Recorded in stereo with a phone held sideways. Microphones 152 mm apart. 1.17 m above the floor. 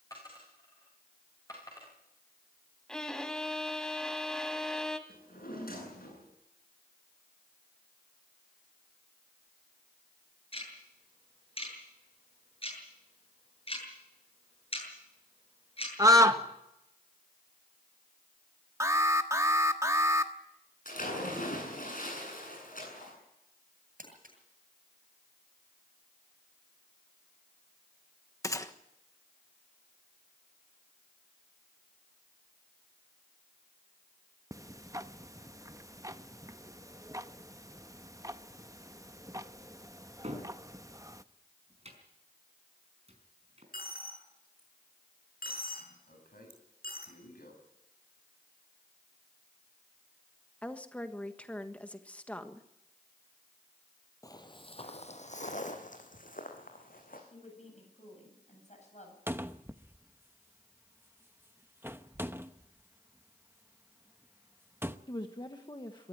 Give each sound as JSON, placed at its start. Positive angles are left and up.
{"t": 0.1, "sound": "a dropped coin", "side_deg": 25, "distance_m": 7.5}
{"t": 2.9, "sound": "a violin", "side_deg": 5, "distance_m": 1.5}
{"t": 5.1, "sound": "a drawer", "side_deg": 75, "distance_m": 9.5}
{"t": 10.5, "sound": "ticking", "side_deg": 35, "distance_m": 8.0}
{"t": 16.0, "sound": "a scream", "side_deg": -20, "distance_m": 1.7}
{"t": 18.8, "sound": "an alarm", "side_deg": -20, "distance_m": 1.4}
{"t": 20.9, "sound": "a splash", "side_deg": 65, "distance_m": 8.5}
{"t": 24.0, "sound": "crumpling", "side_deg": -65, "distance_m": 9.5}
{"t": 28.4, "sound": "a gunshot", "side_deg": 20, "distance_m": 1.3}
{"t": 34.5, "sound": "ticking", "side_deg": -20, "distance_m": 0.7}
{"t": 40.2, "sound": "a cupboard door", "side_deg": -45, "distance_m": 5.0}
{"t": 43.7, "sound": "a dropped coin", "side_deg": 80, "distance_m": 5.0}
{"t": 46.1, "sound": "a man speaking", "side_deg": 80, "distance_m": 8.5}
{"t": 50.6, "sound": "a woman speaking", "side_deg": 10, "distance_m": 1.5}
{"t": 54.2, "sound": "footsteps", "side_deg": 25, "distance_m": 1.7}
{"t": 57.3, "sound": "a woman speaking", "side_deg": 50, "distance_m": 8.5}
{"t": 59.3, "sound": "a cupboard door", "side_deg": -15, "distance_m": 0.8}
{"t": 65.1, "sound": "a woman speaking", "side_deg": 30, "distance_m": 1.4}